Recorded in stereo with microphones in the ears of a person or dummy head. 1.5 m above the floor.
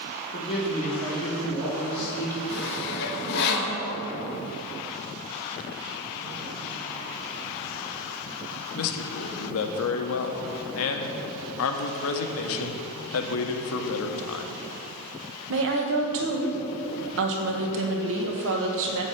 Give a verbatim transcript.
Forgive me if I do all these things. Mister led very well, and, armed with resignation, had waited for a better time. May I go too? Als Marie timidly of Frau Lutz met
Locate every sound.
0.3 s a man speaking: 35° left (ahead or behind), 2 m; by 2.4 s 20° left (ahead or behind), 3.5 m
2.5 s sawing: 60° left (ahead or behind), 1.1 m
8.8 s a man speaking: 70° left (ahead or behind), 0.8 m
15.5 s a woman speaking: 70° right (ahead or behind), 1.1 m